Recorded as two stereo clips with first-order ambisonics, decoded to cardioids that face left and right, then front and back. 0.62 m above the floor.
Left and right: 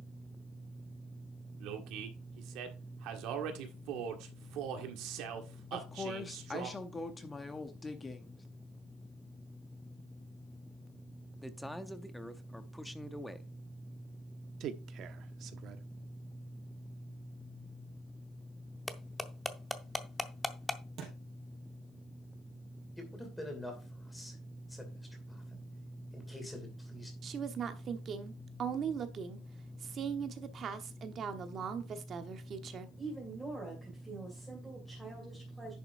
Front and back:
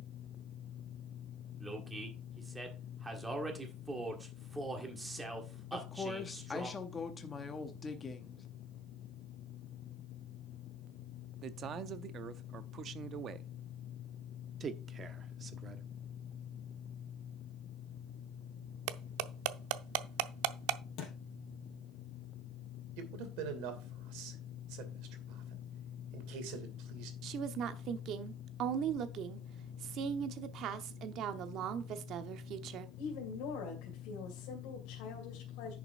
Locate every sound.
1.6 s a man speaking: 100° right, 1.7 m
5.7 s a woman speaking: 35° left, 0.8 m
11.4 s a man speaking: straight behind, 0.6 m
14.6 s a man speaking: 120° right, 0.8 m
18.9 s cutlery clinking: 175° left, 0.6 m
21.0 s a thud: 35° right, 3 m
23.0 s a man speaking: straight behind, 2.5 m
27.2 s a woman speaking: 145° right, 1.0 m
33.0 s a woman speaking: 10° right, 2.5 m